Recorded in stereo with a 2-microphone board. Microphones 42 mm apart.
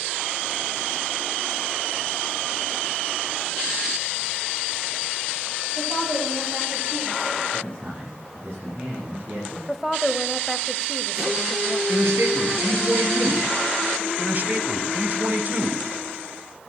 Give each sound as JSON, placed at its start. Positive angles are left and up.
{"t": 5.8, "sound": "a woman speaking", "side_deg": -75, "distance_m": 8.5}
{"t": 7.5, "sound": "a man speaking", "side_deg": -60, "distance_m": 7.0}
{"t": 9.7, "sound": "a woman speaking", "side_deg": 0, "distance_m": 0.9}
{"t": 11.9, "sound": "a man speaking", "side_deg": -70, "distance_m": 4.5}
{"t": 14.2, "sound": "a man speaking", "side_deg": -40, "distance_m": 2.0}